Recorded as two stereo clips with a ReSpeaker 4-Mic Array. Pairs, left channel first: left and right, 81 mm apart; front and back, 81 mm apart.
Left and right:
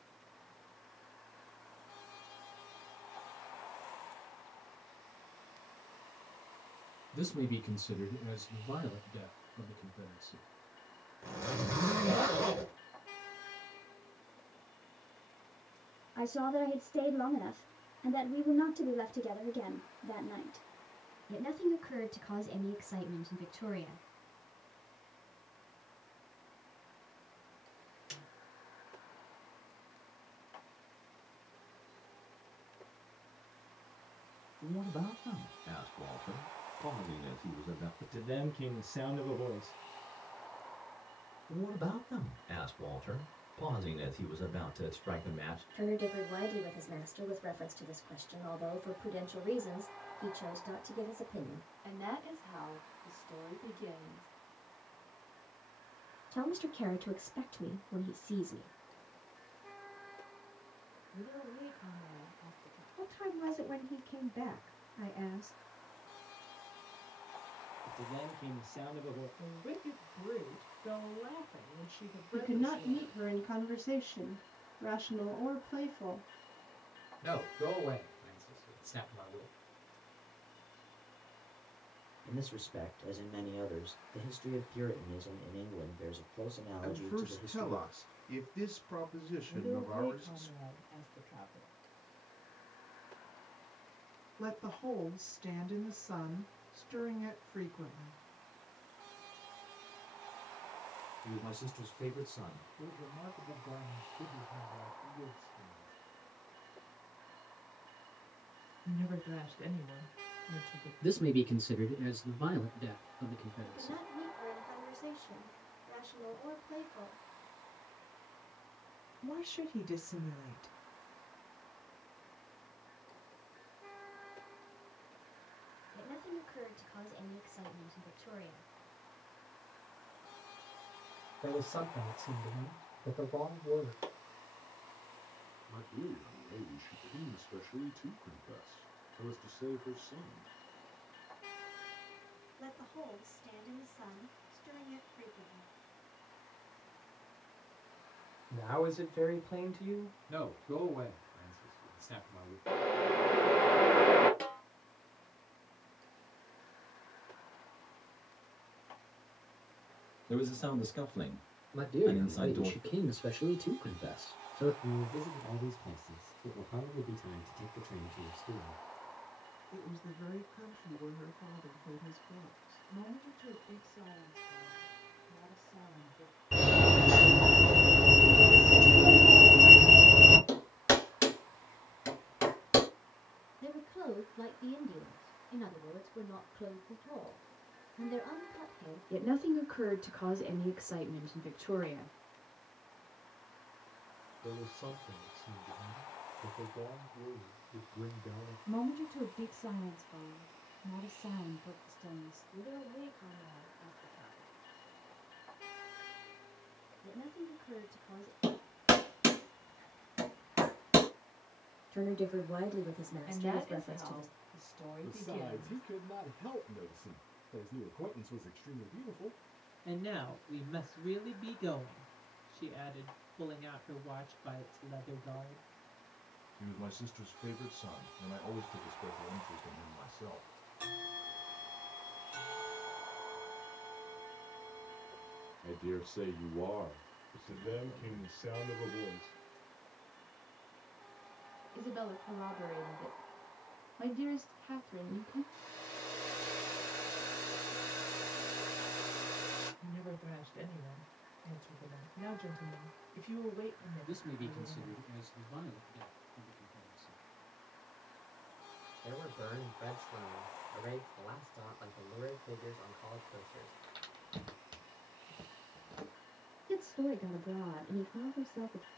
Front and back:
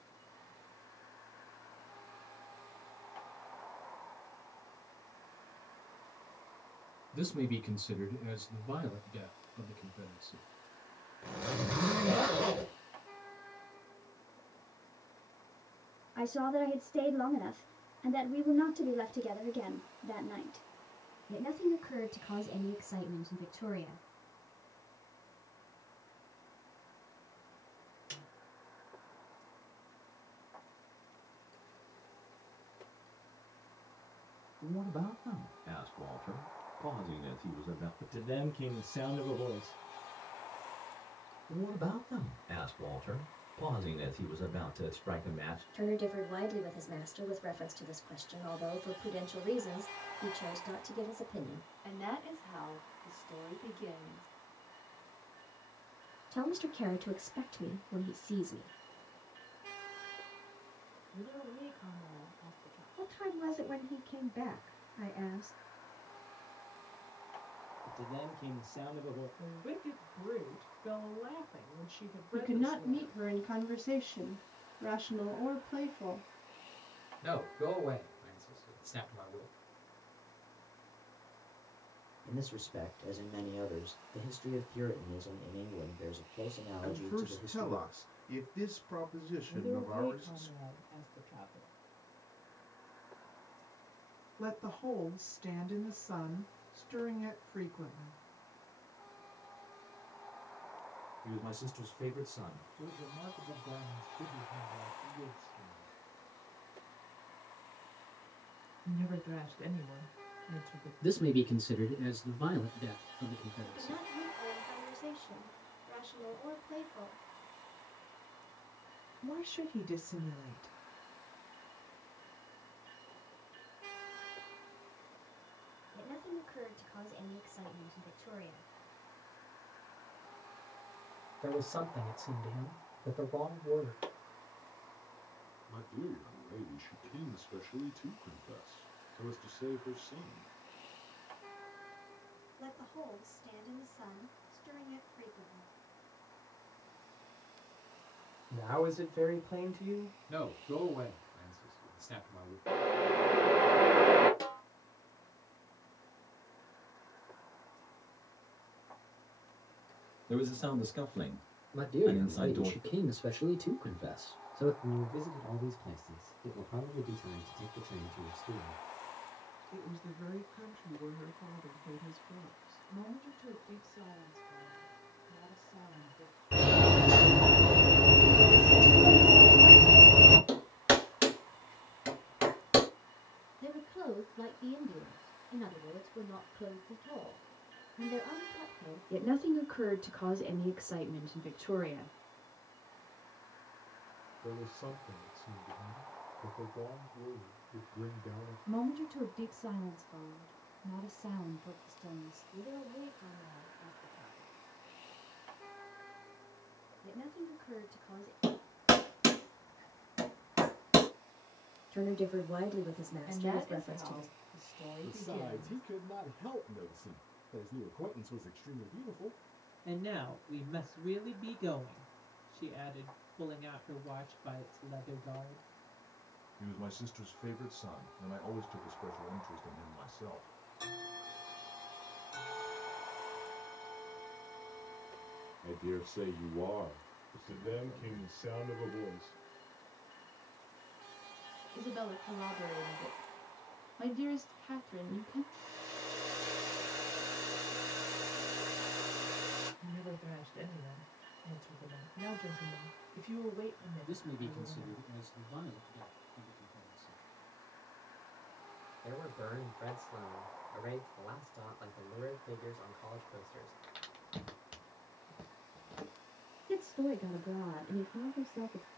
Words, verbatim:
This may be considered as the violent death of the Confederacy. I saw that I had stayed long enough, and that we were not to be left together again that night. Yet nothing occurred to cause any excitement in Victoria. "What about them?" asked Walter, pausing as he was about to... To them came the sound of a voice. "What about them?" asked Walter, pausing as he was about to strike a match. Turner differed widely with his master with reference to this question, although for prudential reasons he chose not to give his opinion. And that is how the story begins. "Tell Mister Carey to expect me when he sees me." "Whither away, comrade?" asked the captain. "What time was it when he came back?" I asked. But to them came the sound of a voice. "The wicked brute fell a-laughing when she had read. You could not meet her in conversation, rational or playful." "No, go away," I insisted, snapping my whip. In this respect, as in many others, the history of Puritanism in England bears a close analogy to the history. "And first tell us if this proposition of ours..." asked the captain. "Let the whole stand in the sun, stirring it frequently." He was my sister's favorite son. Those remarkable garments fitted him like eel skins. He never thrashed anyone. This may be considered as the violent death of the Confederacy. You could not meet her in conversation, rational or playful." "Why should he dissimulate?" Yet nothing occurred to cause any excitement in Victoria. There was something, it seemed to him, but the wrong word. "My dear young lady, she came especially to confess, so as to save her son." "Let the whole stand in the sun, stirring it frequently." "Now is it very plain to you?" "No, go away," I insisted, and snapped my whip. There was a sound of scuffling. "My dear young lady, she came especially to confess." "So if we visited all these places, it will probably be time to take the train to your school." "It was the very country where her father played his clubs." A moment or two of deep silence followed. Not a sound but... They were clothed like the Indians. In other words, were not clothed at all. And their uncut heads... Yet nothing occurred to cause any excitement in Victoria. There was something, it seemed to him, but the wrong word would bring down a... A moment or two of deep silence followed. Not a sound broke the stillness. "Whither away, comrade?" asked the captain. Yet nothing occurred to cause it. Turner differed widely with his master with reference to this. The story Besides, begins. He could not help noticing that his new acquaintance was extremely beautiful. "And now we must really be going," she added, pulling out her watch by its leather guard. He was my sister's favorite son, and I always took a special interest in him myself. "I dare say you are." But to them came the sound of a voice. Isabella corroborated it. "My dearest Catherine, you can..." "He never thrashed anyone," answered the monk. "Now, gentlemen, if you will wait a minute..." This may be considered as the violent death of the Confederacy. There were Byrne and Fred Sloan, arrayed to the last dot like the lurid figures on college posters. His story got abroad, and he found himself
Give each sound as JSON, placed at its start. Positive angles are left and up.
{"t": 7.1, "sound": "a man speaking", "azimuth_deg": 115, "distance_m": 1.6}
{"t": 11.2, "sound": "a zipper", "azimuth_deg": -120, "distance_m": 1.3}
{"t": 16.1, "sound": "a woman speaking", "azimuth_deg": 105, "distance_m": 1.3}
{"t": 21.3, "sound": "a woman speaking", "azimuth_deg": 5, "distance_m": 1.3}
{"t": 28.1, "sound": "a snare drum", "azimuth_deg": -165, "distance_m": 1.6}
{"t": 34.6, "sound": "a man speaking", "azimuth_deg": 150, "distance_m": 1.1}
{"t": 38.0, "sound": "a man speaking", "azimuth_deg": -10, "distance_m": 1.7}
{"t": 41.5, "sound": "a man speaking", "azimuth_deg": 175, "distance_m": 2.0}
{"t": 45.7, "sound": "a woman speaking", "azimuth_deg": -85, "distance_m": 1.2}
{"t": 51.8, "sound": "a woman speaking", "azimuth_deg": -95, "distance_m": 1.2}
{"t": 56.3, "sound": "a woman speaking", "azimuth_deg": 120, "distance_m": 1.5}
{"t": 61.1, "sound": "a woman speaking", "azimuth_deg": 125, "distance_m": 1.1}
{"t": 63.0, "sound": "a woman speaking", "azimuth_deg": -115, "distance_m": 1.6}
{"t": 67.8, "sound": "a man speaking", "azimuth_deg": 175, "distance_m": 1.4}
{"t": 69.4, "sound": "a woman speaking", "azimuth_deg": 120, "distance_m": 1.2}
{"t": 72.3, "sound": "a woman speaking", "azimuth_deg": 115, "distance_m": 1.6}
{"t": 77.2, "sound": "a man speaking", "azimuth_deg": 120, "distance_m": 1.6}
{"t": 82.2, "sound": "a man speaking", "azimuth_deg": -160, "distance_m": 1.9}
{"t": 86.8, "sound": "a man speaking", "azimuth_deg": 30, "distance_m": 1.3}
{"t": 89.5, "sound": "a woman speaking", "azimuth_deg": 180, "distance_m": 1.9}
{"t": 94.4, "sound": "a woman speaking", "azimuth_deg": -140, "distance_m": 1.4}
{"t": 101.2, "sound": "a man speaking", "azimuth_deg": 155, "distance_m": 1.9}
{"t": 102.8, "sound": "a man speaking", "azimuth_deg": 130, "distance_m": 2.0}
{"t": 108.8, "sound": "a woman speaking", "azimuth_deg": -145, "distance_m": 1.2}
{"t": 111.0, "sound": "a man speaking", "azimuth_deg": -50, "distance_m": 1.5}
{"t": 113.6, "sound": "a woman speaking", "azimuth_deg": -90, "distance_m": 1.7}
{"t": 119.2, "sound": "a woman speaking", "azimuth_deg": 5, "distance_m": 1.4}
{"t": 125.9, "sound": "a woman speaking", "azimuth_deg": -145, "distance_m": 1.4}
{"t": 131.4, "sound": "a man speaking", "azimuth_deg": 135, "distance_m": 1.6}
{"t": 134.0, "sound": "chopping", "azimuth_deg": -120, "distance_m": 1.2}
{"t": 135.7, "sound": "a man speaking", "azimuth_deg": -110, "distance_m": 1.1}
{"t": 142.6, "sound": "a woman speaking", "azimuth_deg": 170, "distance_m": 1.9}
{"t": 148.5, "sound": "a man speaking", "azimuth_deg": 165, "distance_m": 1.5}
{"t": 150.3, "sound": "a man speaking", "azimuth_deg": -110, "distance_m": 1.7}
{"t": 152.7, "sound": "a whoosh", "azimuth_deg": 160, "distance_m": 1.7}
{"t": 154.4, "sound": "a snare drum", "azimuth_deg": 20, "distance_m": 0.9}
{"t": 160.3, "sound": "a man speaking", "azimuth_deg": 135, "distance_m": 1.1}
{"t": 161.7, "sound": "a man speaking", "azimuth_deg": -160, "distance_m": 1.6}
{"t": 164.8, "sound": "a man speaking", "azimuth_deg": 170, "distance_m": 1.9}
{"t": 169.7, "sound": "a woman speaking", "azimuth_deg": 120, "distance_m": 1.1}
{"t": 172.9, "sound": "a woman speaking", "azimuth_deg": 170, "distance_m": 1.7}
{"t": 176.5, "sound": "a fire alarm", "azimuth_deg": 180, "distance_m": 2.5}
{"t": 180.5, "sound": "hammering", "azimuth_deg": 125, "distance_m": 1.6}
{"t": 183.6, "sound": "a woman speaking", "azimuth_deg": 45, "distance_m": 1.5}
{"t": 189.1, "sound": "a woman speaking", "azimuth_deg": -135, "distance_m": 1.1}
{"t": 194.4, "sound": "a man speaking", "azimuth_deg": 25, "distance_m": 1.0}
{"t": 198.7, "sound": "a woman speaking", "azimuth_deg": 110, "distance_m": 1.4}
{"t": 202.5, "sound": "a woman speaking", "azimuth_deg": -165, "distance_m": 1.6}
{"t": 207.0, "sound": "a woman speaking", "azimuth_deg": -110, "distance_m": 1.5}
{"t": 208.4, "sound": "hammering", "azimuth_deg": -140, "distance_m": 1.1}
{"t": 211.9, "sound": "a woman speaking", "azimuth_deg": -120, "distance_m": 1.1}
{"t": 213.3, "sound": "a woman speaking", "azimuth_deg": 180, "distance_m": 1.8}
{"t": 215.0, "sound": "a man speaking", "azimuth_deg": 50, "distance_m": 1.8}
{"t": 219.8, "sound": "a woman speaking", "azimuth_deg": 180, "distance_m": 2.0}
{"t": 226.6, "sound": "a man speaking", "azimuth_deg": 65, "distance_m": 1.5}
{"t": 230.8, "sound": "a bell", "azimuth_deg": -160, "distance_m": 1.2}
{"t": 235.6, "sound": "a man speaking", "azimuth_deg": 165, "distance_m": 1.3}
{"t": 237.3, "sound": "a man speaking", "azimuth_deg": -135, "distance_m": 1.2}
{"t": 241.8, "sound": "a woman speaking", "azimuth_deg": -85, "distance_m": 1.1}
{"t": 245.5, "sound": "a hair dryer", "azimuth_deg": 145, "distance_m": 1.2}
{"t": 249.8, "sound": "a woman speaking", "azimuth_deg": 150, "distance_m": 1.8}
{"t": 254.0, "sound": "a man speaking", "azimuth_deg": -165, "distance_m": 1.6}
{"t": 259.0, "sound": "a man speaking", "azimuth_deg": 150, "distance_m": 1.9}
{"t": 263.8, "sound": "a crack", "azimuth_deg": -100, "distance_m": 1.1}
{"t": 266.7, "sound": "a woman speaking", "azimuth_deg": -140, "distance_m": 1.4}